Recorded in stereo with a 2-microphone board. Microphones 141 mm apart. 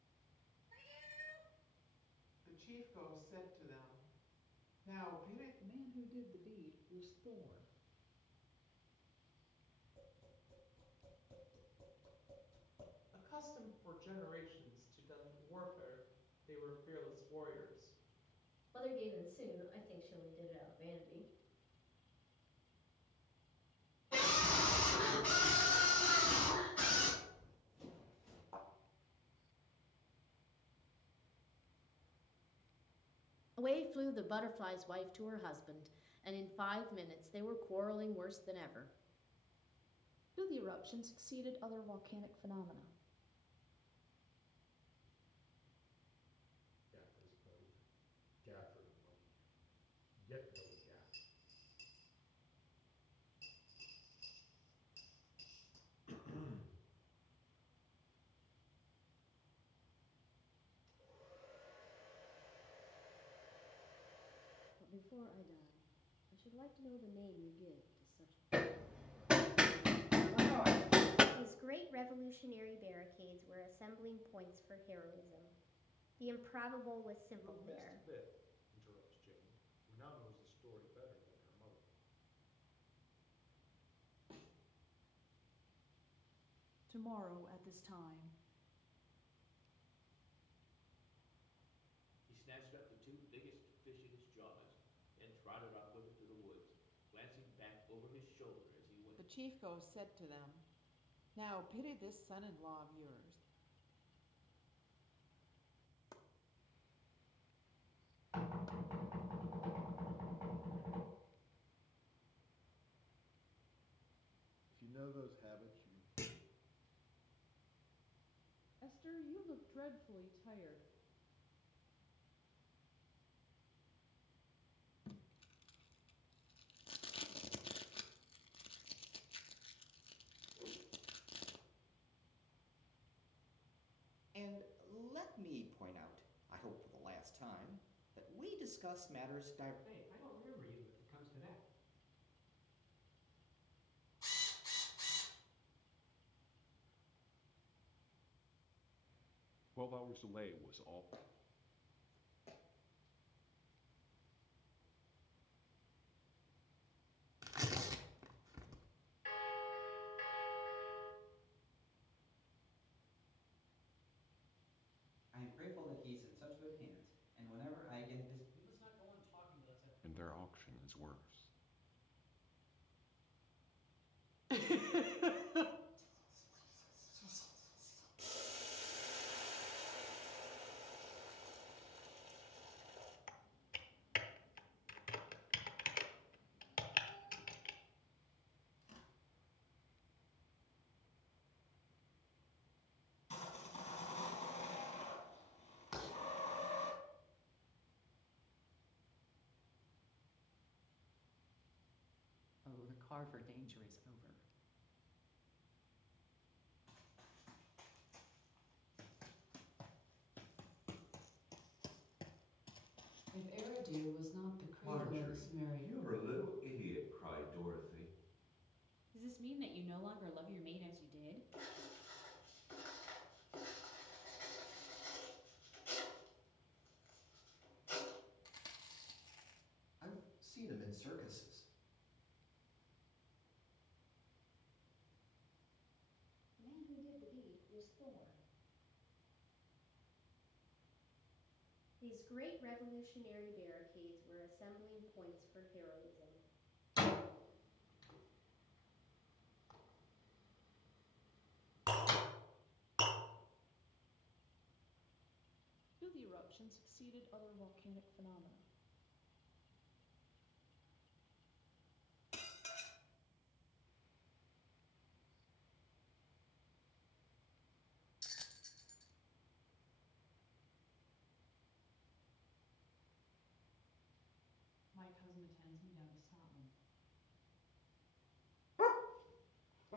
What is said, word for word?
The chief ghost said to them, "Now, the man who did the deed was Thor." Accustomed for generations to deadly warfare, they were fearless warriors. Mother gave in soon. I think she only did it out of vanity. Away flew the butterfly's wife to her husband, and in five minutes they were quarreling worse than ever. To the eruption succeeded other volcanic phenomena. Gaffer's boat, Gaffer money, get no gaff. But before I die, I should like to know the name you give to such a... These great revolutionary barricades were assembling points for heroism. The improbable was simple there. Mister Bit, interrupts Jane, who now knows the story better than her mother. Tomorrow at this time. He snatched up the two biggest fish in his jaws and trotted off with it to the woods, glancing back over his shoulder as he went. The chief ghost said to them, "Now pity this son-in-law of yours." If you know those habits, you... Esther, you look dreadfully tired. And let me point out, I hope for the last time, that we discuss matters direct. Hey, I don't remember you if it comes to that. Twelve hours delay was all. I am grateful that he's in such good hands, and whenever I get his... We must not go on talking without setting... And their auction is worse. Oh, the Carver danger is over. If Eridu was not the cradle of the Sumerian... You're a little idiot, cried Dorothy. Does this mean that you no longer love your maid as you did? I've seen him in circuses. The man who did the deed was Thor. These great revolutionary barricades were assembling points for heroism. To the eruption succeeded other volcanic phenomena. My cousin attends me down to Scotland.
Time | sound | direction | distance
0.7 | a cat meowing | 50° right (ahead or behind) | 1.2 m
2.5 | a woman speaking | 15° left (ahead or behind) | 5 m
5.6 | a woman speaking | 55° right (ahead or behind) | 1.4 m
10.0 | tapping | 20° right (ahead or behind) | 6 m
13.1 | a woman speaking | 25° left (ahead or behind) | 2 m
18.7 | a woman speaking | 10° left (ahead or behind) | 3.5 m
24.1 | a scream | 10° left (ahead or behind) | 4.5 m
27.2 | running footsteps | 5° right (ahead or behind) | 5.5 m
28.5 | a thud | 15° right (ahead or behind) | 4.5 m
33.6 | a woman speaking | centre (ahead or behind) | 0.8 m
40.4 | a woman speaking | 30° right (ahead or behind) | 0.8 m
46.9 | a man speaking | 25° left (ahead or behind) | 3 m
50.5 | a dropped coin | 15° left (ahead or behind) | 5.5 m
56.1 | throat clearing | 65° left (ahead or behind) | 2.0 m
60.9 | a hair dryer | centre (ahead or behind) | 6 m
64.8 | a woman speaking | 30° left (ahead or behind) | 0.7 m
68.5 | hammering | 5° right (ahead or behind) | 0.6 m
71.3 | a woman speaking | 15° right (ahead or behind) | 0.8 m
77.3 | a man speaking | centre (ahead or behind) | 2 m
84.3 | a snare drum | 40° right (ahead or behind) | 1.4 m
86.9 | a woman speaking | 15° right (ahead or behind) | 0.6 m
92.3 | a man speaking | 55° left (ahead or behind) | 2 m
99.2 | a woman speaking | 40° right (ahead or behind) | 0.6 m
106.1 | chopping | 25° left (ahead or behind) | 0.8 m
108.3 | knocking | 20° right (ahead or behind) | 3.5 m
114.7 | a man speaking | 35° right (ahead or behind) | 0.9 m
116.2 | a clunk | 20° left (ahead or behind) | 0.5 m
118.8 | a woman speaking | 35° left (ahead or behind) | 0.7 m
125.1 | tape being pulled | 40° left (ahead or behind) | 0.5 m
130.6 | a whoosh | 25° right (ahead or behind) | 1.5 m
134.3 | a man speaking | 55° right (ahead or behind) | 1.0 m
139.8 | a man speaking | 10° right (ahead or behind) | 5 m
144.2 | a drill | 25° left (ahead or behind) | 4.5 m
149.8 | a man speaking | 10° left (ahead or behind) | 0.5 m
151.1 | footsteps | 45° left (ahead or behind) | 1.9 m
157.4 | tearing paper | 25° right (ahead or behind) | 0.8 m
159.2 | a bell | 60° left (ahead or behind) | 1.4 m
165.3 | a man speaking | 15° right (ahead or behind) | 4 m
168.5 | a man speaking | 55° left (ahead or behind) | 3.5 m
170.0 | a man speaking | 10° left (ahead or behind) | 0.5 m
174.5 | a giggle | 30° right (ahead or behind) | 0.8 m
176.0 | whispering | 10° left (ahead or behind) | 6 m
178.2 | boiling | 50° right (ahead or behind) | 1.2 m
183.3 | typing on a keyboard | 85° left | 0.7 m
188.8 | tearing paper | 55° left (ahead or behind) | 2 m
193.3 | sawing | 55° left (ahead or behind) | 3.5 m
195.9 | writing | centre (ahead or behind) | 3.5 m
202.7 | a woman speaking | 5° left (ahead or behind) | 1.1 m
206.9 | running footsteps | centre (ahead or behind) | 3 m
213.3 | a woman speaking | 35° right (ahead or behind) | 3 m
214.8 | a man speaking | 15° left (ahead or behind) | 4 m
219.1 | a woman speaking | 45° right (ahead or behind) | 1.0 m
221.5 | writing | 15° left (ahead or behind) | 3.5 m
228.4 | chewing | 30° left (ahead or behind) | 1.1 m
230.0 | a man speaking | 25° left (ahead or behind) | 3.5 m
236.6 | a woman speaking | 55° left (ahead or behind) | 3 m
242.0 | a woman speaking | 25° left (ahead or behind) | 1.3 m
247.0 | a door slam | 30° left (ahead or behind) | 2.5 m
251.9 | a clink | 25° right (ahead or behind) | 4 m
256.0 | a woman speaking | 40° left (ahead or behind) | 1.0 m
262.3 | dishes clattering | 50° left (ahead or behind) | 0.9 m
268.2 | a bell | 5° left (ahead or behind) | 0.8 m
274.9 | a woman speaking | 20° left (ahead or behind) | 5 m
278.8 | a dog barking | 60° left (ahead or behind) | 0.7 m